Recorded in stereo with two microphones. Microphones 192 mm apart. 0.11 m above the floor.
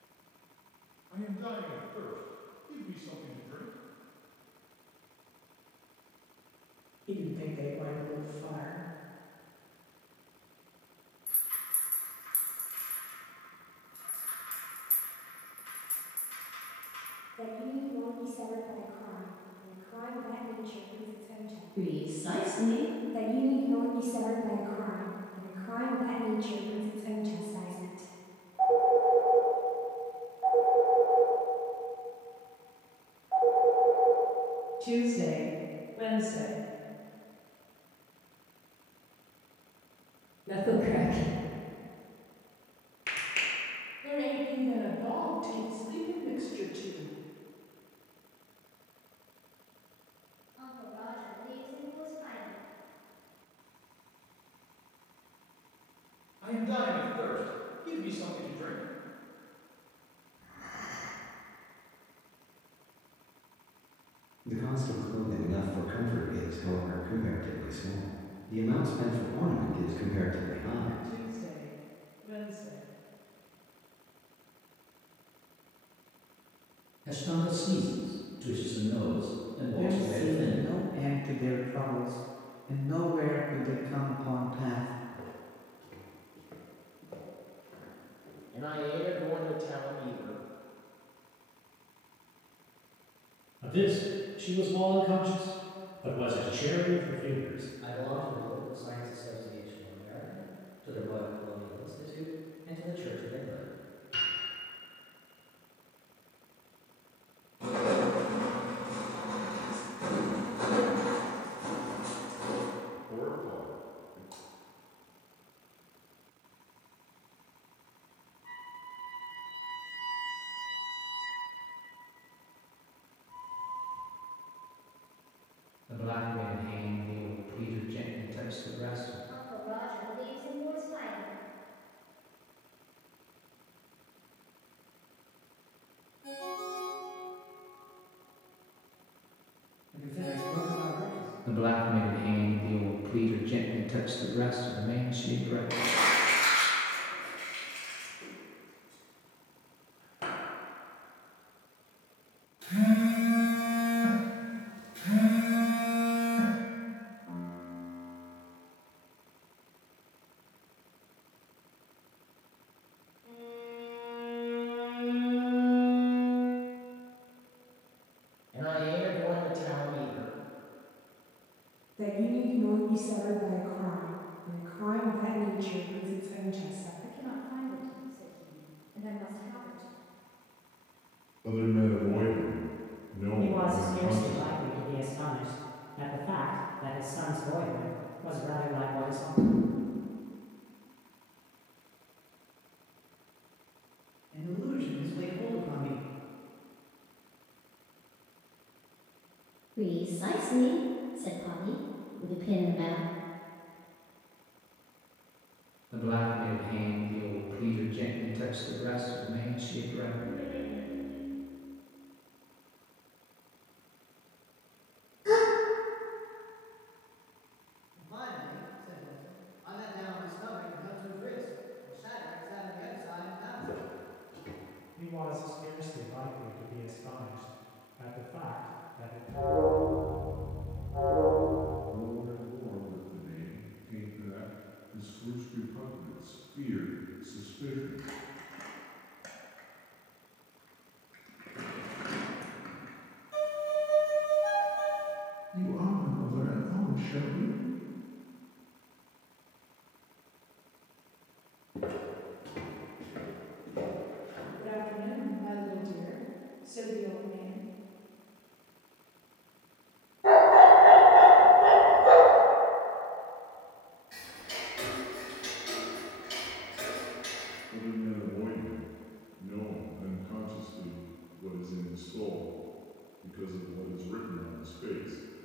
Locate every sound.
1.1 s a man speaking: 20° left (ahead or behind), 1.2 m
7.1 s a woman speaking: 25° left (ahead or behind), 1.8 m
11.3 s a rattle: 35° right (ahead or behind), 0.8 m
17.4 s a woman speaking: 30° left (ahead or behind), 1.2 m
21.8 s a woman speaking: 30° right (ahead or behind), 1.8 m
23.1 s a woman speaking: 25° left (ahead or behind), 1.5 m
28.6 s a phone ringing: 25° left (ahead or behind), 1.3 m
34.8 s a woman speaking: 20° right (ahead or behind), 1.9 m
40.5 s a crack: 60° left (ahead or behind), 1.0 m
44.0 s a woman speaking: centre (ahead or behind), 1.2 m
50.6 s a woman speaking: 45° left (ahead or behind), 2.0 m
56.4 s a man speaking: 40° left (ahead or behind), 2.0 m
60.3 s breathing: 10° left (ahead or behind), 1.3 m
64.5 s a man speaking: 40° left (ahead or behind), 1.8 m
71.0 s a woman speaking: 45° left (ahead or behind), 2.0 m
77.0 s a man speaking: 25° right (ahead or behind), 1.8 m
79.8 s a man speaking: 20° left (ahead or behind), 1.4 m
85.1 s footsteps: 85° right, 1.1 m; by 88.4 s 50° left (ahead or behind), 1.5 m
88.5 s a woman speaking: 25° left (ahead or behind), 1.2 m
93.6 s a man speaking: 30° right (ahead or behind), 1.6 m
97.8 s a man speaking: 30° right (ahead or behind), 1.8 m
104.1 s a piano: 70° left (ahead or behind), 1.8 m
107.6 s writing: 35° right (ahead or behind), 1.6 m
112.9 s a man speaking: 15° right (ahead or behind), 1.1 m
114.3 s a splash: 30° right (ahead or behind), 1.3 m
118.4 s a trumpet: 15° left (ahead or behind), 0.9 m
123.3 s a flute: centre (ahead or behind), 1.0 m
125.9 s a man speaking: 20° left (ahead or behind), 1.7 m
129.3 s a woman speaking: 40° right (ahead or behind), 1.6 m
136.2 s a ringtone: 20° left (ahead or behind), 1.1 m
139.9 s a man speaking: 20° left (ahead or behind), 1.9 m
141.4 s a man speaking: 25° left (ahead or behind), 1.1 m
145.7 s crumpling: 40° left (ahead or behind), 1.9 m
152.6 s a phone buzzing: 35° right (ahead or behind), 0.7 m
157.3 s a piano: 50° left (ahead or behind), 1.2 m
163.2 s a violin: 10° left (ahead or behind), 1.7 m
168.5 s a woman speaking: 20° left (ahead or behind), 1.6 m
172.0 s a woman speaking: 20° right (ahead or behind), 1.1 m
177.0 s a woman speaking: 20° left (ahead or behind), 1.7 m
181.4 s a man speaking: 20° left (ahead or behind), 1.7 m
183.4 s a man speaking: 30° right (ahead or behind), 2.0 m
189.4 s a thud: 40° right (ahead or behind), 0.6 m
194.3 s a man speaking: 35° left (ahead or behind), 2.0 m
199.8 s a woman speaking: 25° left (ahead or behind), 1.1 m
205.9 s a man speaking: 25° right (ahead or behind), 1.1 m
210.2 s laughter: 20° right (ahead or behind), 1.7 m
215.2 s a gasp: 20° left (ahead or behind), 0.9 m
218.0 s a man speaking: 20° left (ahead or behind), 1.1 m
223.6 s footsteps: 85° left, 1.4 m; by 224.6 s 60° left (ahead or behind), 1.5 m
225.0 s a man speaking: 10° left (ahead or behind), 1.6 m
229.3 s an alarm: 15° right (ahead or behind), 0.9 m
231.9 s a man speaking: 20° right (ahead or behind), 1.1 m
238.0 s crumpling: 20° right (ahead or behind), 0.5 m
243.3 s a violin: 20° left (ahead or behind), 0.6 m
245.5 s a man speaking: 15° right (ahead or behind), 1.2 m
251.8 s footsteps: 40° left (ahead or behind), 0.6 m; by 254.5 s 80° left, 1.6 m
254.6 s a woman speaking: 40° left (ahead or behind), 1.9 m
260.2 s a dog barking: 70° left (ahead or behind), 1.0 m
264.1 s ticking: 5° left (ahead or behind), 1.4 m
267.7 s a man speaking: 20° right (ahead or behind), 1.1 m